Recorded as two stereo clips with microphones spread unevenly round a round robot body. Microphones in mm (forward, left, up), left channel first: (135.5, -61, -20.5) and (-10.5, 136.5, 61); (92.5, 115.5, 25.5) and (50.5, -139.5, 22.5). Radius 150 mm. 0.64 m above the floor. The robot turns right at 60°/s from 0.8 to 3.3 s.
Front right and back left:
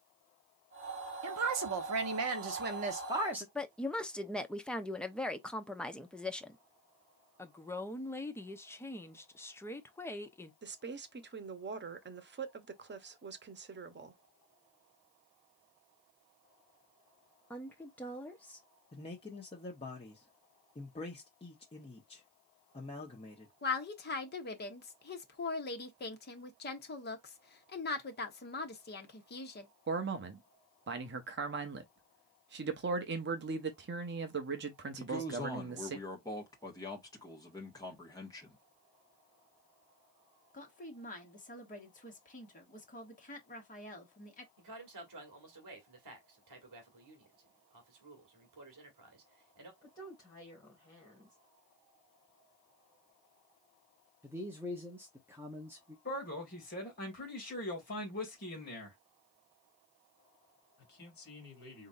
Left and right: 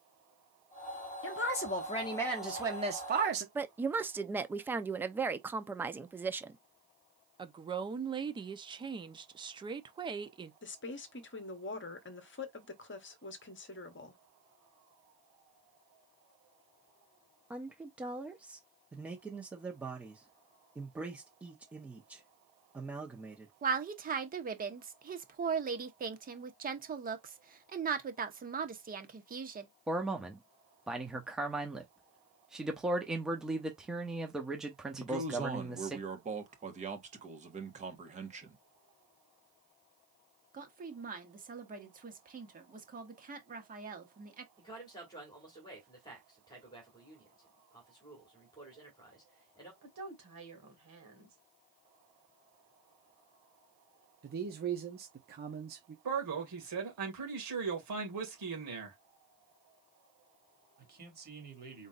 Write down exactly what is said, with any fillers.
Impossible for any man to swim this far, but you must admit we found you in a very compromising position. A grown lady is changed straightway in... The space between the water and the foot of the cliffs was considerable. Hundred dollars? The nakedness of their bodies, embraced each in each, amalgamated. While he tied the ribbons, his poor lady thanked him with gentle looks, and not without some modesty and confusion. For a moment, biting her carmine lip, she deplored inwardly the tyranny of the rigid principles governing the city. Where we are balked by the obstacles of incomprehension. Gottfried Mind, the celebrated Swiss painter, was called the Count Raphael from the... He caught himself drawing almost away from the facts of typographical unions, and office rules, and reporter's enterprise, and up... But don't tie your own hands. For these reasons, the Commons... Bargo, he said, I'm pretty sure you'll find whiskey in there. I can't see any lady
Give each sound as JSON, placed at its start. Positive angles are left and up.
{"t": 1.2, "sound": "a woman speaking", "azimuth_deg": 100, "distance_m": 0.9}
{"t": 3.5, "sound": "a woman speaking", "azimuth_deg": -30, "distance_m": 0.5}
{"t": 7.4, "sound": "a woman speaking", "azimuth_deg": -50, "distance_m": 0.6}
{"t": 10.6, "sound": "a woman speaking", "azimuth_deg": 75, "distance_m": 0.9}
{"t": 17.5, "sound": "a woman speaking", "azimuth_deg": -20, "distance_m": 0.7}
{"t": 18.9, "sound": "a man speaking", "azimuth_deg": -15, "distance_m": 0.9}
{"t": 23.6, "sound": "a woman speaking", "azimuth_deg": -50, "distance_m": 1.1}
{"t": 29.9, "sound": "a man speaking", "azimuth_deg": 175, "distance_m": 0.7}
{"t": 35.0, "sound": "a man speaking", "azimuth_deg": -65, "distance_m": 1.2}
{"t": 40.5, "sound": "a woman speaking", "azimuth_deg": -55, "distance_m": 1.5}
{"t": 44.6, "sound": "a man speaking", "azimuth_deg": 155, "distance_m": 1.9}
{"t": 49.8, "sound": "a woman speaking", "azimuth_deg": -125, "distance_m": 2.5}
{"t": 54.2, "sound": "a man speaking", "azimuth_deg": -135, "distance_m": 0.7}
{"t": 56.0, "sound": "a man speaking", "azimuth_deg": -105, "distance_m": 2.5}
{"t": 60.8, "sound": "a man speaking", "azimuth_deg": -55, "distance_m": 2.0}